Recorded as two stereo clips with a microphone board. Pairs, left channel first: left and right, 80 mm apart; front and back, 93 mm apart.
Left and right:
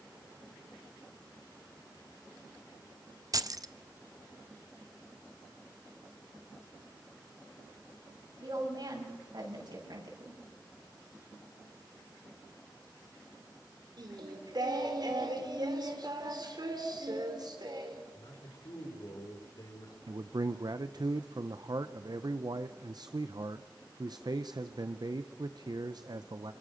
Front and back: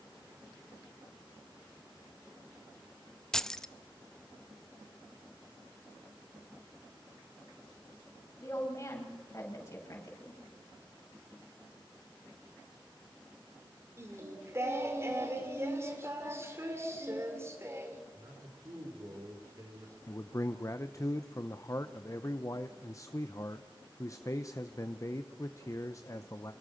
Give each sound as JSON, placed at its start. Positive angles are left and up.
{"t": 3.3, "sound": "keys jangling", "azimuth_deg": -80, "distance_m": 0.7}
{"t": 8.4, "sound": "a woman speaking", "azimuth_deg": -60, "distance_m": 7.5}
{"t": 14.0, "sound": "singing", "azimuth_deg": -120, "distance_m": 2.5}
{"t": 18.1, "sound": "a man speaking", "azimuth_deg": 130, "distance_m": 3.5}
{"t": 20.1, "sound": "a man speaking", "azimuth_deg": -55, "distance_m": 0.7}